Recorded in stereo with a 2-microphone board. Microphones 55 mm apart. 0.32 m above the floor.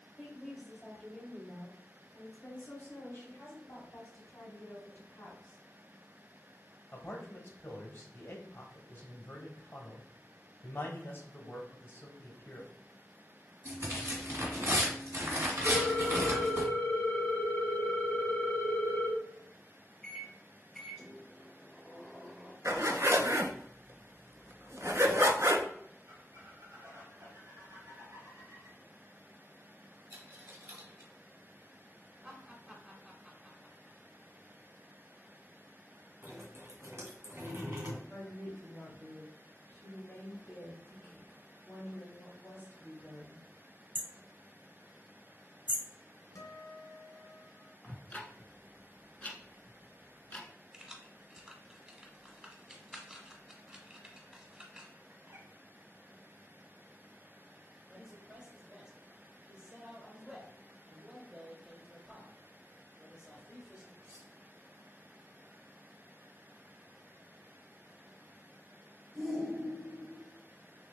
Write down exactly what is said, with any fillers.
Kate leaves this afternoon, you know, and it's been so snowing she hasn't thought best to try to get over to the house. Apart from its pillars, the egg pocket is an inverted funnel, reminding us of the work of the Sophia Curie.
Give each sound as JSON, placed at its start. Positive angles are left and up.
{"t": 0.2, "sound": "a woman speaking", "side_deg": 5, "distance_m": 1.9}
{"t": 6.9, "sound": "a man speaking", "side_deg": 40, "distance_m": 1.1}
{"t": 13.7, "sound": "tearing paper", "side_deg": -50, "distance_m": 1.2}
{"t": 15.6, "sound": "a ringtone", "side_deg": 20, "distance_m": 1.6}
{"t": 20.0, "sound": "a microwave", "side_deg": 10, "distance_m": 0.7}
{"t": 22.6, "sound": "a zipper", "side_deg": -55, "distance_m": 0.6}
{"t": 26.1, "sound": "a squeak", "side_deg": -60, "distance_m": 2.5}
{"t": 30.1, "sound": "a dropped coin", "side_deg": -55, "distance_m": 1.0}
{"t": 32.2, "sound": "laughter", "side_deg": -20, "distance_m": 1.5}
{"t": 36.2, "sound": "dripping", "side_deg": -55, "distance_m": 1.8}
{"t": 38.1, "sound": "a woman speaking", "side_deg": 35, "distance_m": 2.0}
{"t": 44.0, "sound": "hammering", "side_deg": -35, "distance_m": 0.7}
{"t": 46.4, "sound": "a guitar", "side_deg": 70, "distance_m": 1.4}
{"t": 47.8, "sound": "ticking", "side_deg": 30, "distance_m": 0.7}
{"t": 50.7, "sound": "keys jangling", "side_deg": -20, "distance_m": 0.9}
{"t": 55.1, "sound": "a bird", "side_deg": -50, "distance_m": 2.0}
{"t": 57.9, "sound": "a man speaking", "side_deg": -20, "distance_m": 1.4}
{"t": 64.0, "sound": "cutlery clinking", "side_deg": -80, "distance_m": 2.5}
{"t": 69.2, "sound": "a shout", "side_deg": -5, "distance_m": 1.4}